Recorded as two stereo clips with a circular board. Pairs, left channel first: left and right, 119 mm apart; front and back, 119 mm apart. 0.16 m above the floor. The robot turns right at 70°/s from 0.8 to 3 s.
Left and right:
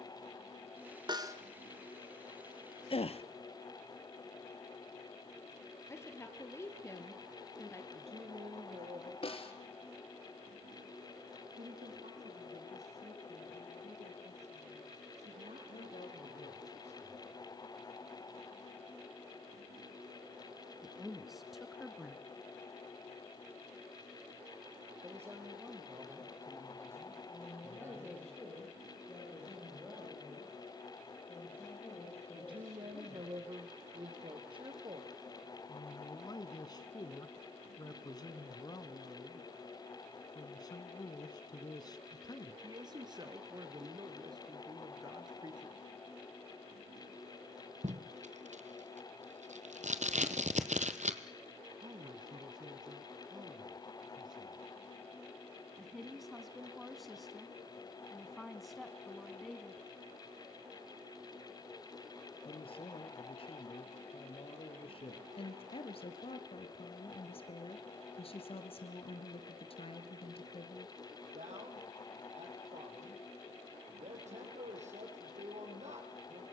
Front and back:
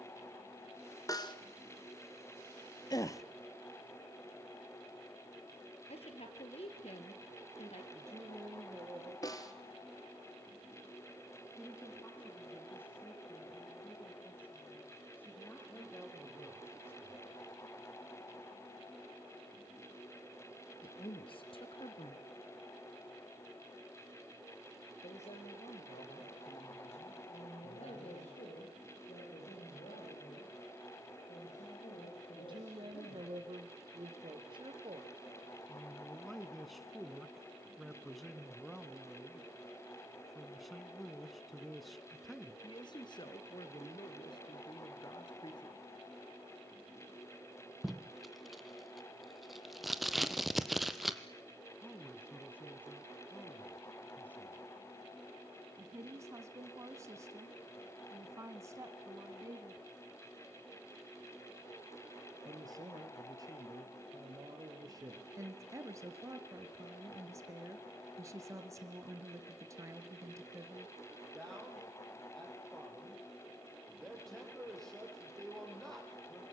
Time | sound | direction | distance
1.1 | a snare drum | 50° right | 1.8 m
2.9 | a gasp | 55° left | 1.3 m
5.9 | a woman speaking | 25° left | 3.5 m
7.9 | a woman speaking | 115° right | 5.5 m
9.2 | a snare drum | 60° left | 1.9 m
11.6 | a woman speaking | 75° right | 8 m
15.7 | a woman speaking | 70° left | 9 m
20.8 | a woman speaking | straight ahead | 1.5 m
25.0 | a man speaking | 20° right | 6.5 m
27.3 | a man speaking | 15° left | 9.5 m
32.4 | a woman speaking | 135° right | 5 m
35.7 | a man speaking | 90° left | 1.7 m
42.6 | a man speaking | 40° right | 3 m
47.8 | tape being pulled | 90° right | 1.3 m
51.8 | a man speaking | 65° right | 1.8 m
55.8 | a woman speaking | straight behind | 1.2 m
62.5 | a man speaking | 125° left | 3.5 m
65.4 | a woman speaking | 120° left | 2.5 m
71.3 | a man speaking | 85° right | 6.5 m